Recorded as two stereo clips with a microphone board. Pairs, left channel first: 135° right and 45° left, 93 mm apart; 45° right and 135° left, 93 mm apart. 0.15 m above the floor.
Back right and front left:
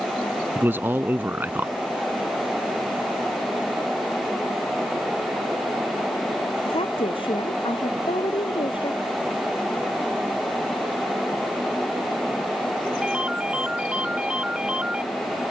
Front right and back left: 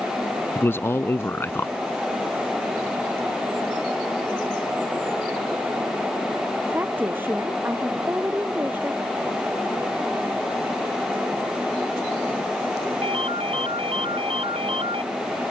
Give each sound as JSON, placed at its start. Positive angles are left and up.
{"t": 0.6, "sound": "a man speaking", "azimuth_deg": -5}
{"t": 6.6, "sound": "a woman speaking", "azimuth_deg": -155}
{"t": 13.0, "sound": "a ringtone", "azimuth_deg": 125}